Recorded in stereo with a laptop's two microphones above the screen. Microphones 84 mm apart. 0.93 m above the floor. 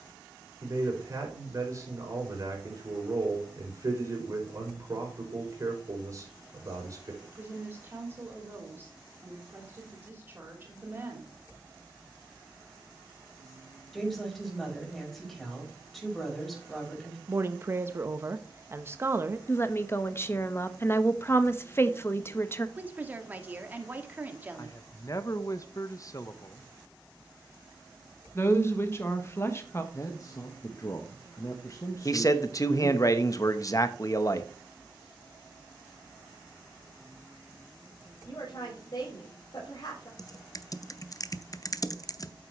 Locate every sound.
0.6 s a man speaking: 40° right (ahead or behind), 4.5 m
7.2 s a woman speaking: 25° right (ahead or behind), 3 m
13.9 s a woman speaking: centre (ahead or behind), 5 m
17.3 s a woman speaking: 30° right (ahead or behind), 0.7 m
19.5 s a woman speaking: 30° left (ahead or behind), 1.0 m
22.8 s a woman speaking: 20° right (ahead or behind), 1.5 m
24.6 s a man speaking: 40° left (ahead or behind), 0.7 m
28.4 s a woman speaking: 30° left (ahead or behind), 1.2 m
29.9 s a man speaking: 40° left (ahead or behind), 1.1 m
32.0 s a man speaking: 40° left (ahead or behind), 0.8 m
38.2 s a woman speaking: 50° left (ahead or behind), 3.5 m
40.2 s typing on a keyboard: 45° left (ahead or behind), 0.5 m